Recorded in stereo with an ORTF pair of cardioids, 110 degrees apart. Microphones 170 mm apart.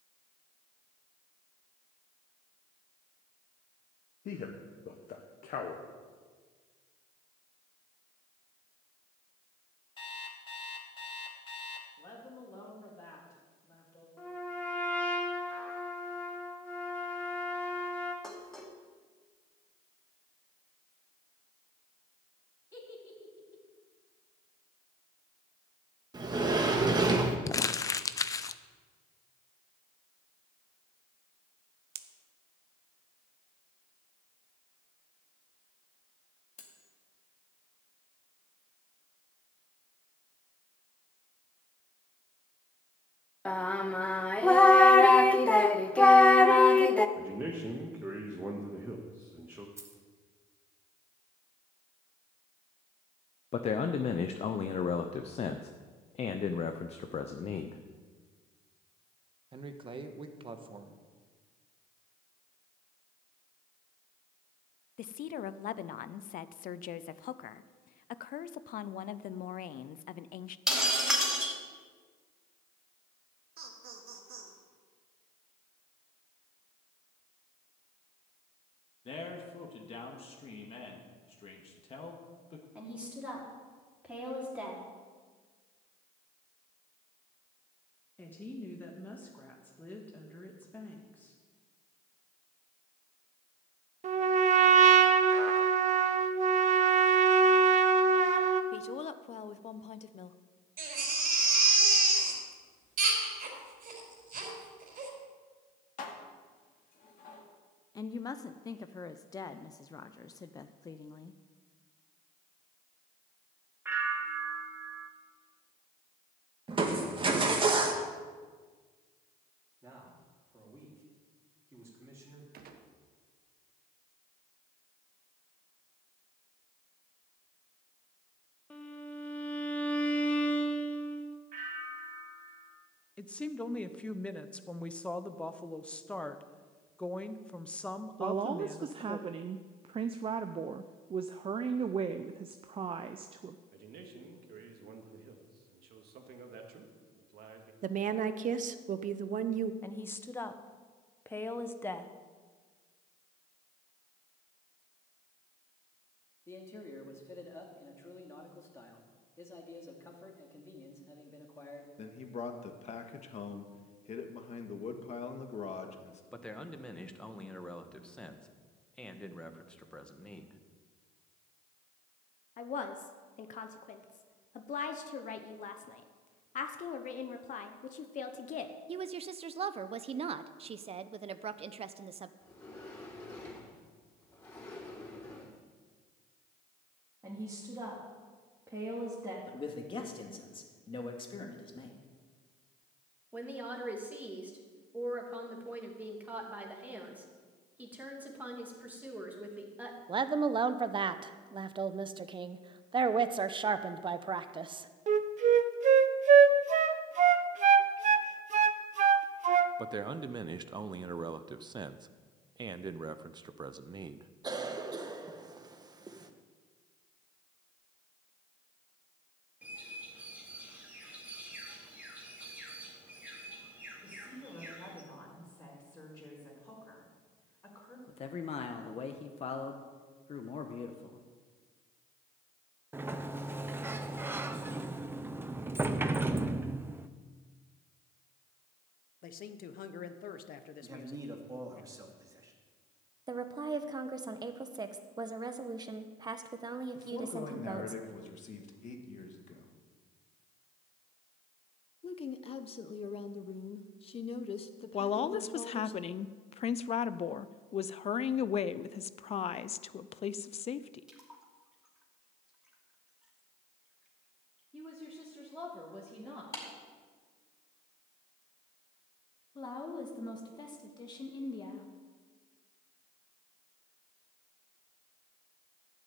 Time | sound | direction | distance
4.2 | a man speaking | 55° left | 1.3 m
10.0 | an alarm clock | 30° left | 3.5 m
12.0 | a woman speaking | 20° left | 3 m
14.2 | a trumpet | 10° left | 2 m
18.2 | dishes clattering | 5° left | 2 m
22.7 | a giggle | 20° left | 4.5 m
26.1 | a sliding door | 25° right | 1.6 m
27.5 | crumpling | 20° left | 0.6 m
31.9 | a pop | 70° right | 1.0 m
36.6 | cutlery clinking | 50° left | 2 m
43.5 | singing | 10° left | 0.7 m
47.2 | a man speaking | 10° right | 1.6 m
49.8 | keys jangling | 15° right | 1.4 m
53.5 | a man speaking | 40° left | 0.7 m
59.5 | a man speaking | 30° right | 1.2 m
65.0 | a woman speaking | 60° left | 0.6 m
70.7 | breaking glass | straight ahead | 4 m
73.6 | laughter | 65° right | 3 m
79.0 | a man speaking | 35° left | 1.6 m
82.8 | a woman speaking | 5° right | 4 m
88.2 | a woman speaking | 10° left | 1.6 m
94.0 | a trumpet | 45° right | 1.1 m
98.7 | a woman speaking | 45° left | 0.7 m
100.8 | a baby crying | 55° right | 4.5 m
106.0 | dishes clattering | 55° left | 2 m
108.0 | a woman speaking | 20° left | 0.5 m
113.8 | a bell | 15° right | 2.5 m
116.7 | crushing | 30° right | 1.9 m
119.8 | a man speaking | 15° right | 3.5 m
122.5 | a gunshot | 60° right | 1.3 m
128.7 | a violin | 10° left | 1.1 m
131.5 | a bell | 60° right | 4.5 m
133.2 | a woman speaking | 5° left | 0.8 m
138.2 | a woman speaking | 35° right | 0.6 m
143.7 | a man speaking | 70° right | 1.7 m
147.8 | a woman speaking | 50° right | 0.8 m
149.8 | a woman speaking | 15° left | 1.0 m
156.5 | a man speaking | 15° left | 2.5 m
162.0 | a man speaking | 45° left | 1.4 m
166.3 | a man speaking | 5° left | 1.3 m
172.6 | a woman speaking | 50° left | 1.0 m
178.9 | a woman speaking | 35° right | 0.7 m
182.4 | a sliding door | 15° left | 4.5 m
187.2 | a woman speaking | 15° right | 3 m
189.4 | a man speaking | 30° left | 2 m
193.3 | a woman speaking | 10° right | 2.5 m
200.1 | a woman speaking | 30° right | 0.7 m
205.1 | a flute | 45° right | 0.7 m
209.8 | a man speaking | 25° right | 0.6 m
214.4 | a cough | 25° right | 1.3 m
219.6 | a bird | 10° right | 2 m
224.0 | a woman speaking | 20° left | 4.5 m
228.1 | a man speaking | 40° left | 1.0 m
232.9 | a sliding door | 10° right | 0.7 m
239.2 | a man speaking | 60° left | 0.9 m
240.8 | a man speaking | 20° right | 2 m
243.3 | a woman speaking | 25° right | 1.1 m
246.9 | a man speaking | 45° left | 2 m
252.0 | a woman speaking | 35° left | 1.1 m
254.9 | a woman speaking | 40° left | 0.5 m
261.1 | a splash | 5° right | 2.5 m
264.7 | a woman speaking | 5° left | 3 m
266.5 | a clap | 20° left | 5 m
269.6 | a woman speaking | 25° left | 1.6 m